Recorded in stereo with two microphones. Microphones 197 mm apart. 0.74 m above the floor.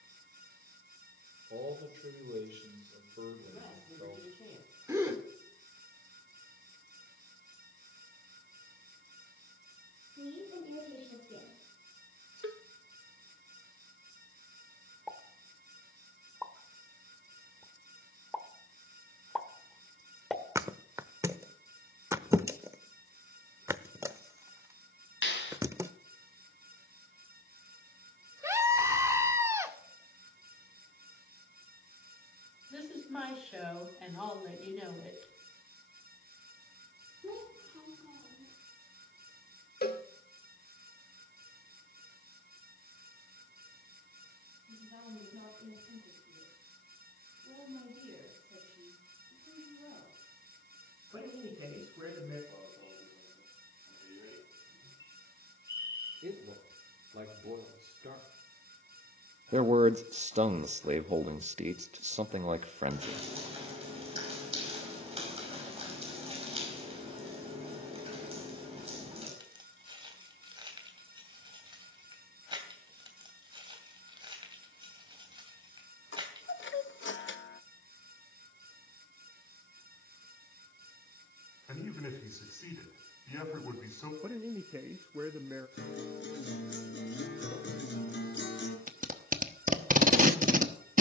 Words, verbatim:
All the tribulations of Birdland fell to Sneeze and irritation of skin. This is my show, and I'll let you know it. Missus Allen was not inattentive to it. Well, my dear, said she, before you well. Twenty guinea pigs, where the milk? Okay, you ready? It looked like boiled starch. Their words stung the slave-holding steeds to something like frenzy. And even if he succeeded, the effort would be so... But in any case, where the mare...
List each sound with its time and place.
1.5 s a man speaking: 65° right (ahead or behind), 2.5 m
3.4 s a man speaking: 15° left (ahead or behind), 7 m
4.9 s a gasp: 15° right (ahead or behind), 2.5 m
10.2 s a woman speaking: 25° right (ahead or behind), 6.5 m
12.4 s a cowbell: 75° right (ahead or behind), 0.5 m
15.1 s a pop: centre (ahead or behind), 1.4 m
20.6 s a thud: 15° right (ahead or behind), 0.6 m
25.2 s a clap: 75° left (ahead or behind), 3.5 m
28.4 s a scream: 15° right (ahead or behind), 1.7 m
32.7 s a woman speaking: 5° right (ahead or behind), 5.5 m
37.2 s a child speaking: 20° right (ahead or behind), 6.5 m
39.8 s a cowbell: 50° left (ahead or behind), 0.9 m
44.7 s a woman speaking: 50° right (ahead or behind), 5.5 m
51.1 s a man speaking: 20° right (ahead or behind), 9.5 m
52.5 s an alarm: 20° right (ahead or behind), 8 m
56.2 s a man speaking: 55° right (ahead or behind), 2 m
59.5 s a man speaking: 35° right (ahead or behind), 0.6 m
62.9 s dripping: 30° right (ahead or behind), 5.5 m
69.4 s keys jangling: 25° right (ahead or behind), 2.5 m
76.1 s a chime: 75° left (ahead or behind), 0.5 m
81.7 s a man speaking: 10° left (ahead or behind), 5 m
84.2 s a man speaking: 15° right (ahead or behind), 0.6 m
85.8 s a guitar: 65° left (ahead or behind), 3 m
88.9 s tape being pulled: 45° right (ahead or behind), 1.0 m